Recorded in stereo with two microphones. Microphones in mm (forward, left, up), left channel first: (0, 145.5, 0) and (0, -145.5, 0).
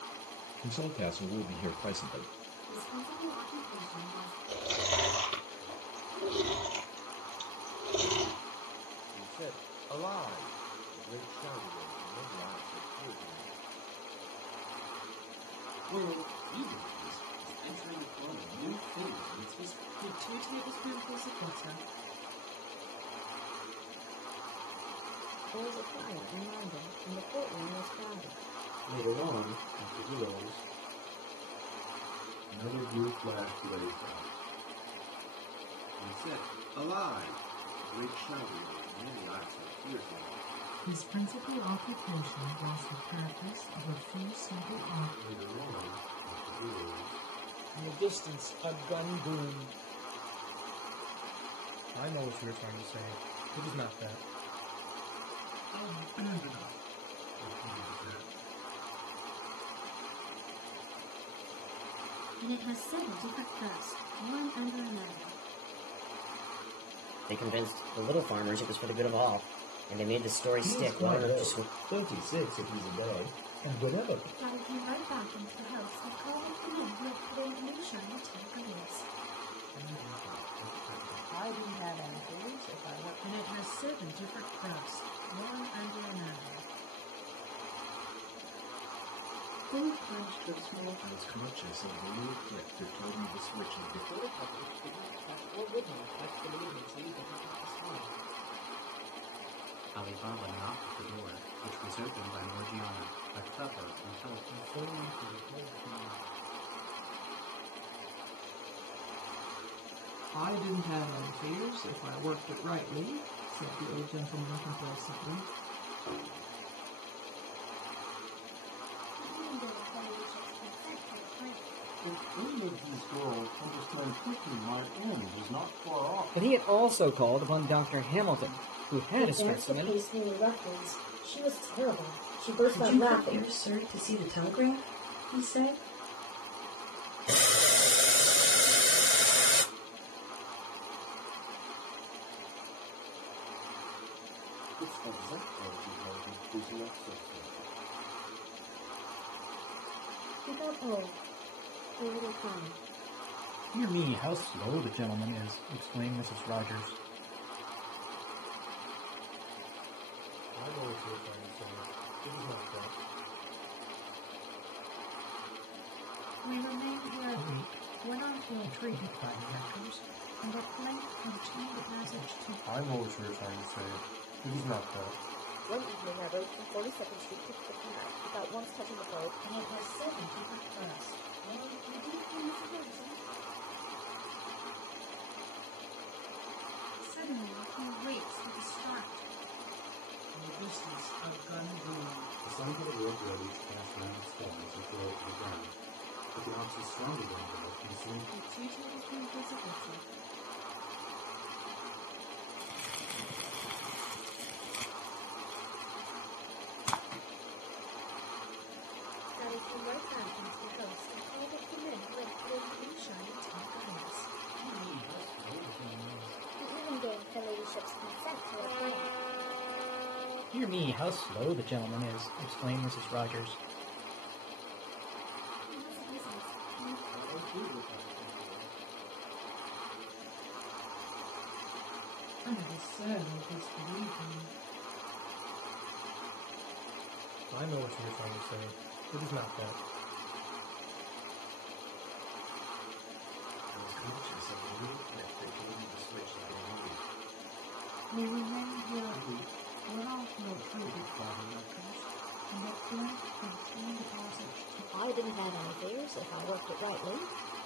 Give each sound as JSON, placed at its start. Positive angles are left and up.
{"t": 0.6, "sound": "a man speaking", "side_deg": 30, "distance_m": 1.0}
{"t": 2.7, "sound": "a woman speaking", "side_deg": 65, "distance_m": 3.5}
{"t": 4.5, "sound": "chewing", "side_deg": -50, "distance_m": 7.0}
{"t": 9.1, "sound": "a man speaking", "side_deg": 15, "distance_m": 1.1}
{"t": 15.9, "sound": "a man speaking", "side_deg": -50, "distance_m": 3.0}
{"t": 20.0, "sound": "a woman speaking", "side_deg": -55, "distance_m": 1.9}
{"t": 25.5, "sound": "a woman speaking", "side_deg": 10, "distance_m": 1.0}
{"t": 28.9, "sound": "a man speaking", "side_deg": -25, "distance_m": 5.5}
{"t": 32.5, "sound": "a man speaking", "side_deg": -65, "distance_m": 4.5}
{"t": 36.0, "sound": "a man speaking", "side_deg": -60, "distance_m": 3.0}
{"t": 40.9, "sound": "a woman speaking", "side_deg": 55, "distance_m": 2.0}
{"t": 45.2, "sound": "a man speaking", "side_deg": -60, "distance_m": 4.0}
{"t": 47.8, "sound": "a woman speaking", "side_deg": -20, "distance_m": 0.9}
{"t": 51.9, "sound": "a man speaking", "side_deg": -35, "distance_m": 1.7}
{"t": 55.7, "sound": "a man speaking", "side_deg": 75, "distance_m": 3.0}
{"t": 62.4, "sound": "a woman speaking", "side_deg": -45, "distance_m": 2.0}
{"t": 67.3, "sound": "a man speaking", "side_deg": -30, "distance_m": 1.2}
{"t": 70.6, "sound": "a man speaking", "side_deg": 25, "distance_m": 1.3}
{"t": 74.4, "sound": "a woman speaking", "side_deg": -55, "distance_m": 2.5}
{"t": 79.7, "sound": "a man speaking", "side_deg": -45, "distance_m": 3.0}
{"t": 81.3, "sound": "a woman speaking", "side_deg": 5, "distance_m": 1.7}
{"t": 83.2, "sound": "a woman speaking", "side_deg": 45, "distance_m": 1.6}
{"t": 89.7, "sound": "a woman speaking", "side_deg": -55, "distance_m": 3.0}
{"t": 91.0, "sound": "a man speaking", "side_deg": 50, "distance_m": 3.0}
{"t": 94.1, "sound": "a man speaking", "side_deg": 20, "distance_m": 1.6}
{"t": 99.9, "sound": "a man speaking", "side_deg": 0, "distance_m": 3.0}
{"t": 104.5, "sound": "a man speaking", "side_deg": -40, "distance_m": 5.5}
{"t": 110.3, "sound": "a woman speaking", "side_deg": -70, "distance_m": 3.0}
{"t": 116.0, "sound": "a piano", "side_deg": 10, "distance_m": 7.0}
{"t": 119.2, "sound": "a woman speaking", "side_deg": 10, "distance_m": 4.0}
{"t": 122.0, "sound": "a man speaking", "side_deg": -20, "distance_m": 2.5}
{"t": 126.3, "sound": "a man speaking", "side_deg": -25, "distance_m": 0.8}
{"t": 129.2, "sound": "a woman speaking", "side_deg": 15, "distance_m": 7.0}
{"t": 132.7, "sound": "a woman speaking", "side_deg": 50, "distance_m": 2.0}
{"t": 137.3, "sound": "boiling", "side_deg": 40, "distance_m": 0.8}
{"t": 144.8, "sound": "a man speaking", "side_deg": -15, "distance_m": 6.0}
{"t": 150.5, "sound": "a woman speaking", "side_deg": -10, "distance_m": 1.2}
{"t": 153.7, "sound": "a man speaking", "side_deg": -10, "distance_m": 1.7}
{"t": 160.6, "sound": "a man speaking", "side_deg": 0, "distance_m": 6.5}
{"t": 166.4, "sound": "a woman speaking", "side_deg": 40, "distance_m": 1.7}
{"t": 172.7, "sound": "a man speaking", "side_deg": 10, "distance_m": 2.0}
{"t": 175.7, "sound": "a woman speaking", "side_deg": 10, "distance_m": 0.9}
{"t": 179.4, "sound": "a woman speaking", "side_deg": 15, "distance_m": 7.5}
{"t": 181.9, "sound": "a woman speaking", "side_deg": -35, "distance_m": 5.5}
{"t": 187.0, "sound": "a woman speaking", "side_deg": 60, "distance_m": 2.0}
{"t": 190.3, "sound": "a woman speaking", "side_deg": -75, "distance_m": 4.0}
{"t": 192.4, "sound": "a man speaking", "side_deg": 25, "distance_m": 6.0}
{"t": 198.3, "sound": "a woman speaking", "side_deg": 20, "distance_m": 3.0}
{"t": 202.6, "sound": "crumpling", "side_deg": 5, "distance_m": 0.9}
{"t": 209.4, "sound": "a woman speaking", "side_deg": 35, "distance_m": 1.2}
{"t": 214.6, "sound": "a man speaking", "side_deg": -60, "distance_m": 5.0}
{"t": 216.6, "sound": "a woman speaking", "side_deg": 10, "distance_m": 1.0}
{"t": 218.6, "sound": "a trumpet", "side_deg": 20, "distance_m": 0.8}
{"t": 220.5, "sound": "a man speaking", "side_deg": 5, "distance_m": 1.4}
{"t": 225.7, "sound": "a woman speaking", "side_deg": 15, "distance_m": 8.0}
{"t": 227.1, "sound": "a man speaking", "side_deg": -35, "distance_m": 4.5}
{"t": 232.4, "sound": "a woman speaking", "side_deg": 10, "distance_m": 6.5}
{"t": 237.5, "sound": "a man speaking", "side_deg": -30, "distance_m": 1.3}
{"t": 243.7, "sound": "a man speaking", "side_deg": 40, "distance_m": 5.0}
{"t": 248.1, "sound": "a woman speaking", "side_deg": -10, "distance_m": 3.0}
{"t": 254.9, "sound": "a woman speaking", "side_deg": 20, "distance_m": 0.8}